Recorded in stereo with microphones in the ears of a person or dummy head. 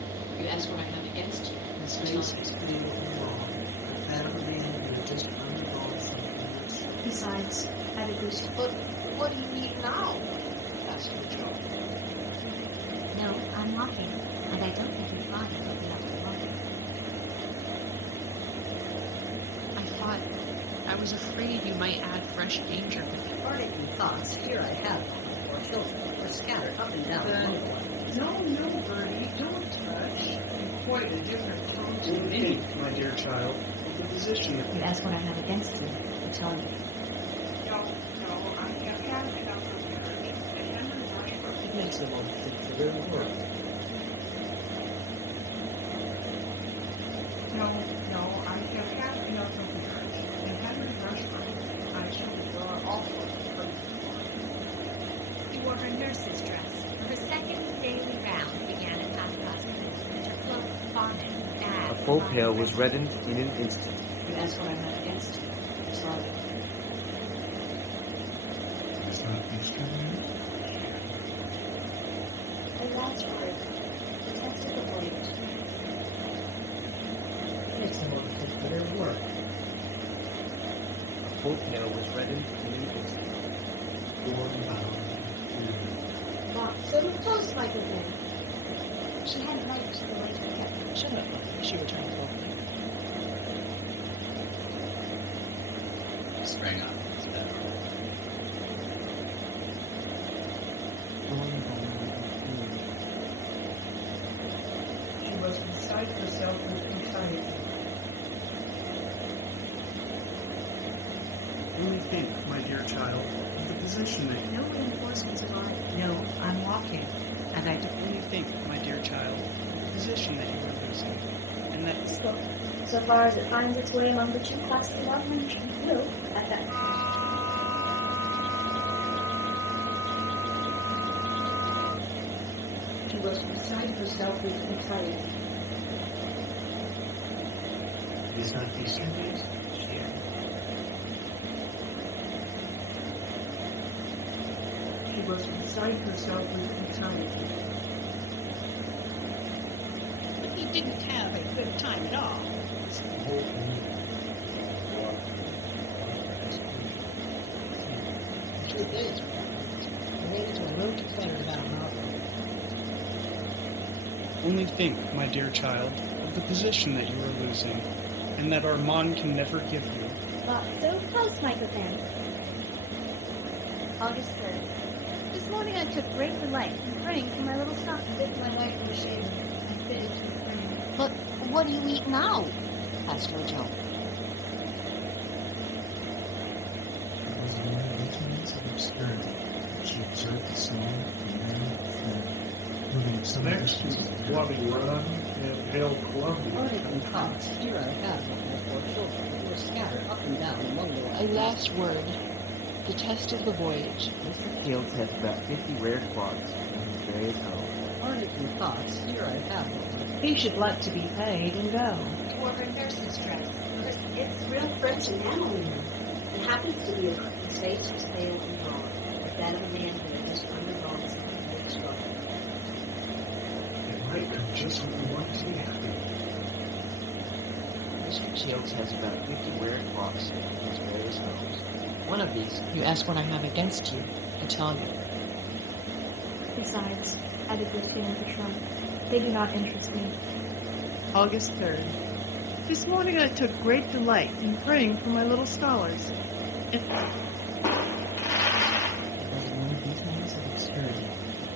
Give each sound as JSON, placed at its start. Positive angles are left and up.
{"t": 0.4, "sound": "a woman speaking", "side_deg": 30, "distance_m": 4.0}
{"t": 1.8, "sound": "a woman speaking", "side_deg": 75, "distance_m": 1.7}
{"t": 7.0, "sound": "a woman speaking", "side_deg": 5, "distance_m": 3.0}
{"t": 8.6, "sound": "a woman speaking", "side_deg": 0, "distance_m": 5.0}
{"t": 13.1, "sound": "a woman speaking", "side_deg": -80, "distance_m": 0.8}
{"t": 19.8, "sound": "a woman speaking", "side_deg": -75, "distance_m": 0.8}
{"t": 23.4, "sound": "a man speaking", "side_deg": 45, "distance_m": 1.3}
{"t": 27.2, "sound": "a woman speaking", "side_deg": 40, "distance_m": 2.5}
{"t": 32.0, "sound": "a man speaking", "side_deg": 35, "distance_m": 4.0}
{"t": 34.7, "sound": "a woman speaking", "side_deg": -10, "distance_m": 1.1}
{"t": 37.6, "sound": "a woman speaking", "side_deg": 0, "distance_m": 4.5}
{"t": 41.6, "sound": "a man speaking", "side_deg": -35, "distance_m": 1.5}
{"t": 47.5, "sound": "a woman speaking", "side_deg": 65, "distance_m": 1.4}
{"t": 52.5, "sound": "a woman speaking", "side_deg": -25, "distance_m": 1.4}
{"t": 55.5, "sound": "a woman speaking", "side_deg": -50, "distance_m": 0.8}
{"t": 61.9, "sound": "a man speaking", "side_deg": 10, "distance_m": 0.7}
{"t": 64.2, "sound": "a woman speaking", "side_deg": 0, "distance_m": 4.5}
{"t": 69.0, "sound": "a man speaking", "side_deg": 40, "distance_m": 1.5}
{"t": 72.8, "sound": "a woman speaking", "side_deg": 15, "distance_m": 4.5}
{"t": 77.7, "sound": "a man speaking", "side_deg": 5, "distance_m": 1.7}
{"t": 81.2, "sound": "a man speaking", "side_deg": -10, "distance_m": 0.8}
{"t": 84.2, "sound": "a man speaking", "side_deg": 30, "distance_m": 2.5}
{"t": 86.4, "sound": "a woman speaking", "side_deg": -20, "distance_m": 2.0}
{"t": 89.2, "sound": "a woman speaking", "side_deg": 30, "distance_m": 2.5}
{"t": 91.0, "sound": "a woman speaking", "side_deg": -40, "distance_m": 1.0}
{"t": 96.4, "sound": "a man speaking", "side_deg": 20, "distance_m": 3.5}
{"t": 101.3, "sound": "a man speaking", "side_deg": -30, "distance_m": 0.5}
{"t": 105.2, "sound": "a woman speaking", "side_deg": 45, "distance_m": 2.5}
{"t": 111.8, "sound": "a man speaking", "side_deg": 75, "distance_m": 0.9}
{"t": 114.5, "sound": "a woman speaking", "side_deg": 75, "distance_m": 1.7}
{"t": 115.9, "sound": "a woman speaking", "side_deg": 50, "distance_m": 1.4}
{"t": 118.0, "sound": "a man speaking", "side_deg": -50, "distance_m": 0.7}
{"t": 122.0, "sound": "a woman speaking", "side_deg": 35, "distance_m": 2.5}
{"t": 126.7, "sound": "a violin", "side_deg": -5, "distance_m": 5.0}
{"t": 133.1, "sound": "a woman speaking", "side_deg": 20, "distance_m": 3.0}
{"t": 138.3, "sound": "a man speaking", "side_deg": -5, "distance_m": 5.0}
{"t": 145.1, "sound": "a woman speaking", "side_deg": 55, "distance_m": 1.5}
{"t": 150.4, "sound": "a woman speaking", "side_deg": 40, "distance_m": 0.8}
{"t": 153.2, "sound": "a man speaking", "side_deg": 5, "distance_m": 5.5}
{"t": 158.6, "sound": "a man speaking", "side_deg": 30, "distance_m": 1.4}
{"t": 164.4, "sound": "a man speaking", "side_deg": -35, "distance_m": 0.7}
{"t": 170.4, "sound": "a woman speaking", "side_deg": -30, "distance_m": 0.6}
{"t": 174.0, "sound": "a woman speaking", "side_deg": -5, "distance_m": 0.7}
{"t": 178.1, "sound": "a woman speaking", "side_deg": 35, "distance_m": 2.0}
{"t": 181.0, "sound": "a woman speaking", "side_deg": 25, "distance_m": 0.6}
{"t": 187.2, "sound": "a man speaking", "side_deg": 65, "distance_m": 1.4}
{"t": 193.4, "sound": "a man speaking", "side_deg": -10, "distance_m": 2.0}
{"t": 196.6, "sound": "a man speaking", "side_deg": -25, "distance_m": 0.6}
{"t": 201.1, "sound": "a woman speaking", "side_deg": -30, "distance_m": 0.5}
{"t": 204.2, "sound": "a man speaking", "side_deg": 10, "distance_m": 0.6}
{"t": 208.0, "sound": "a man speaking", "side_deg": -25, "distance_m": 0.6}
{"t": 210.2, "sound": "a woman speaking", "side_deg": 5, "distance_m": 0.8}
{"t": 212.3, "sound": "a woman speaking", "side_deg": 20, "distance_m": 2.0}
{"t": 214.2, "sound": "a woman speaking", "side_deg": -20, "distance_m": 5.5}
{"t": 217.4, "sound": "a woman speaking", "side_deg": -5, "distance_m": 3.0}
{"t": 223.9, "sound": "a man speaking", "side_deg": -20, "distance_m": 5.0}
{"t": 228.0, "sound": "a man speaking", "side_deg": -25, "distance_m": 1.0}
{"t": 232.7, "sound": "a woman speaking", "side_deg": -30, "distance_m": 0.6}
{"t": 236.6, "sound": "a woman speaking", "side_deg": -15, "distance_m": 1.3}
{"t": 241.1, "sound": "a woman speaking", "side_deg": 40, "distance_m": 0.6}
{"t": 246.9, "sound": "a pop", "side_deg": 15, "distance_m": 2.5}
{"t": 249.2, "sound": "a man speaking", "side_deg": -40, "distance_m": 1.4}